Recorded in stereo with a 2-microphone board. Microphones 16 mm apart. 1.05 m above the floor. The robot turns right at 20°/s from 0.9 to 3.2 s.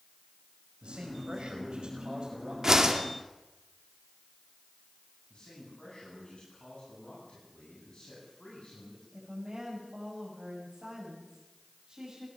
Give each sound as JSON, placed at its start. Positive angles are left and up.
{"t": 0.8, "sound": "a man speaking", "azimuth_deg": -80, "distance_m": 5.5}
{"t": 2.6, "sound": "a whoosh", "side_deg": -35, "distance_m": 2.5}
{"t": 5.3, "sound": "a man speaking", "side_deg": 60, "distance_m": 9.5}
{"t": 9.1, "sound": "a woman speaking", "side_deg": -30, "distance_m": 8.0}